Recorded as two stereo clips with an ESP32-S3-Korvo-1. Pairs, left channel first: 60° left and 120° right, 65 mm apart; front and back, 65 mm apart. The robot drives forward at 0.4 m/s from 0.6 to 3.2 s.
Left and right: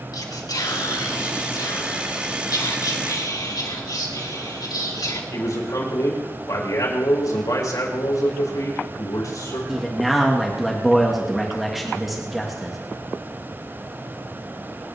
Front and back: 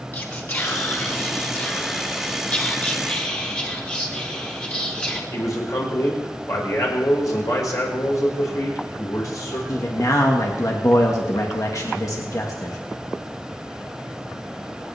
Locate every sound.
0.1 s whispering: 50° left, 3.5 m; by 5.2 s 70° left, 3 m
5.3 s a man speaking: 30° left, 5 m
9.7 s a man speaking: 35° right, 1.9 m